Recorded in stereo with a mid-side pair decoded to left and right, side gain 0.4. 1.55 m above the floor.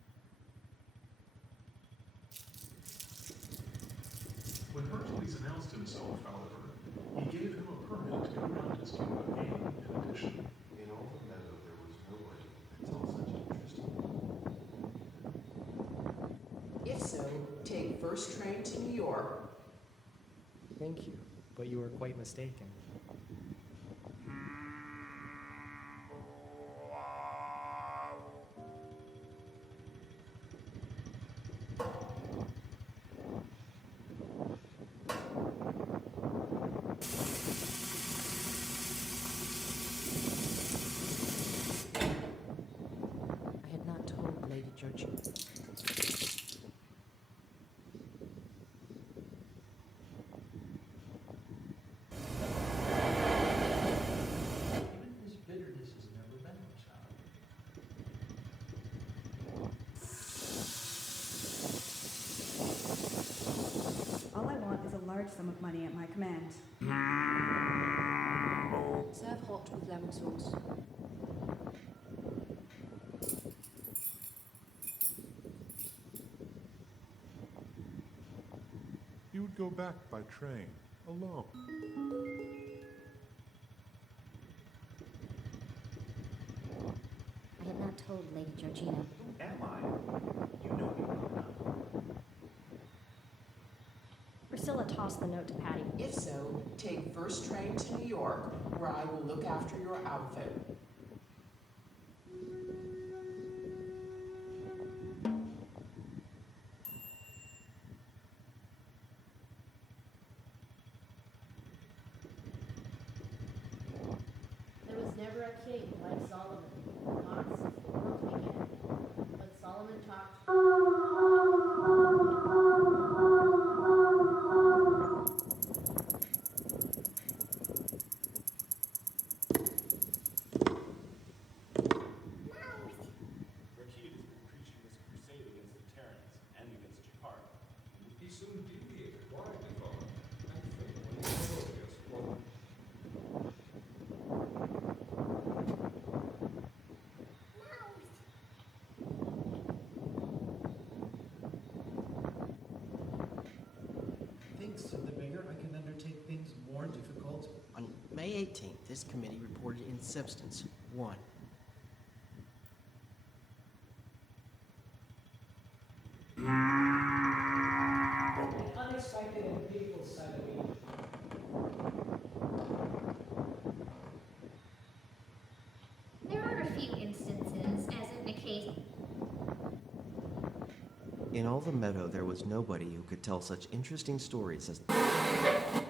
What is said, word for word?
When Hercules announced himself, however, he gave him a permit to go around his kingdom aiding in addition. In all the meadow there was nobody to tell such interesting. If so, take first train to New York. Thank you, but you are quite mistaken. Some of money at my command. Serve hot with lemon sauce. You would go back by train, alone. I had not told Lady Georgina. Who am I? You know me well enough. Priscilla tossed the note to Patty. If so, take first train to New York, where I will look after your outfit. There was never a king like Solomon, not since the world began. But Solomon talked. May eighteenth, this committee reported in substance. One. Unexpected and painful sight of me. There are a few instances, as in the case. In all the meadow, there was nobody who could tell such interesting stories as.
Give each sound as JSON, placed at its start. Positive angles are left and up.
{"t": 2.3, "sound": "crumpling", "azimuth_deg": -25, "distance_m": 1.4}
{"t": 4.7, "sound": "a man speaking", "azimuth_deg": 15, "distance_m": 5.5}
{"t": 10.8, "sound": "a man speaking", "azimuth_deg": 10, "distance_m": 5.5}
{"t": 16.9, "sound": "a woman speaking", "azimuth_deg": 55, "distance_m": 2.5}
{"t": 20.8, "sound": "a man speaking", "azimuth_deg": 25, "distance_m": 0.8}
{"t": 24.2, "sound": "singing", "azimuth_deg": -5, "distance_m": 1.1}
{"t": 28.6, "sound": "a guitar", "azimuth_deg": 30, "distance_m": 3.0}
{"t": 31.8, "sound": "a cupboard door", "azimuth_deg": -10, "distance_m": 3.5}
{"t": 37.0, "sound": "frying", "azimuth_deg": 25, "distance_m": 1.4}
{"t": 41.9, "sound": "a door slam", "azimuth_deg": -15, "distance_m": 2.5}
{"t": 43.6, "sound": "a woman speaking", "azimuth_deg": 65, "distance_m": 0.5}
{"t": 45.2, "sound": "a splash", "azimuth_deg": 5, "distance_m": 0.8}
{"t": 52.1, "sound": "breathing", "azimuth_deg": -20, "distance_m": 2.5}
{"t": 54.9, "sound": "a man speaking", "azimuth_deg": 50, "distance_m": 4.5}
{"t": 60.0, "sound": "a running tap", "azimuth_deg": 40, "distance_m": 2.0}
{"t": 64.3, "sound": "a woman speaking", "azimuth_deg": 25, "distance_m": 0.9}
{"t": 66.8, "sound": "singing", "azimuth_deg": 65, "distance_m": 0.5}
{"t": 69.1, "sound": "a woman speaking", "azimuth_deg": -5, "distance_m": 1.8}
{"t": 73.2, "sound": "keys jangling", "azimuth_deg": -15, "distance_m": 4.5}
{"t": 79.3, "sound": "a man speaking", "azimuth_deg": -30, "distance_m": 0.5}
{"t": 81.5, "sound": "a ringtone", "azimuth_deg": -50, "distance_m": 1.4}
{"t": 87.6, "sound": "a woman speaking", "azimuth_deg": -60, "distance_m": 0.6}
{"t": 89.2, "sound": "a man speaking", "azimuth_deg": 15, "distance_m": 4.5}
{"t": 94.5, "sound": "a woman speaking", "azimuth_deg": 55, "distance_m": 0.7}
{"t": 96.0, "sound": "a woman speaking", "azimuth_deg": 5, "distance_m": 4.5}
{"t": 102.3, "sound": "a flute", "azimuth_deg": 25, "distance_m": 2.5}
{"t": 105.2, "sound": "a snare drum", "azimuth_deg": 35, "distance_m": 0.7}
{"t": 106.8, "sound": "a chime", "azimuth_deg": 40, "distance_m": 5.5}
{"t": 114.9, "sound": "a woman speaking", "azimuth_deg": -45, "distance_m": 1.3}
{"t": 120.5, "sound": "an alarm", "azimuth_deg": -15, "distance_m": 4.0}
{"t": 125.3, "sound": "ticking", "azimuth_deg": -30, "distance_m": 0.6}
{"t": 129.5, "sound": "tapping", "azimuth_deg": -55, "distance_m": 0.6}
{"t": 132.4, "sound": "a child speaking", "azimuth_deg": 25, "distance_m": 3.0}
{"t": 133.8, "sound": "a man speaking", "azimuth_deg": 5, "distance_m": 5.5}
{"t": 138.2, "sound": "a man speaking", "azimuth_deg": 55, "distance_m": 4.5}
{"t": 141.2, "sound": "tearing paper", "azimuth_deg": -15, "distance_m": 4.0}
{"t": 145.7, "sound": "a whoosh", "azimuth_deg": -45, "distance_m": 1.2}
{"t": 147.5, "sound": "a child speaking", "azimuth_deg": 20, "distance_m": 2.0}
{"t": 154.4, "sound": "a man speaking", "azimuth_deg": -15, "distance_m": 4.5}
{"t": 157.7, "sound": "a man speaking", "azimuth_deg": 35, "distance_m": 0.8}
{"t": 162.7, "sound": "a ringtone", "azimuth_deg": 30, "distance_m": 4.5}
{"t": 166.4, "sound": "singing", "azimuth_deg": 20, "distance_m": 3.0}
{"t": 168.6, "sound": "a man speaking", "azimuth_deg": 50, "distance_m": 4.5}
{"t": 170.8, "sound": "a squeak", "azimuth_deg": 30, "distance_m": 1.8}
{"t": 176.3, "sound": "a woman speaking", "azimuth_deg": -15, "distance_m": 6.5}
{"t": 177.6, "sound": "a snare drum", "azimuth_deg": 35, "distance_m": 2.5}
{"t": 181.3, "sound": "a man speaking", "azimuth_deg": -25, "distance_m": 0.5}
{"t": 184.9, "sound": "sawing", "azimuth_deg": -5, "distance_m": 1.3}